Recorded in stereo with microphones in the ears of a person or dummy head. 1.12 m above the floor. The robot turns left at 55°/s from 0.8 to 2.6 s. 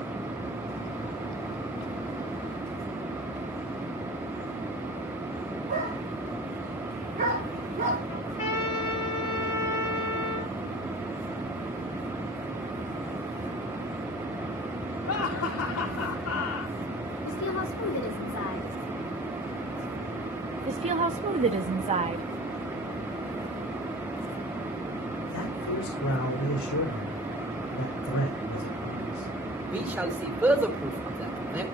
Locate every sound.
5.7 s a dog barking: 40° right (ahead or behind), 5.5 m
8.1 s a trumpet: 25° left (ahead or behind), 9.5 m
15.1 s laughter: 75° left (ahead or behind), 2.5 m
17.2 s a woman speaking: 65° left (ahead or behind), 3.5 m
20.7 s a woman speaking: 30° right (ahead or behind), 1.3 m
25.3 s a man speaking: 70° left (ahead or behind), 4 m
29.7 s a man speaking: 10° right (ahead or behind), 3 m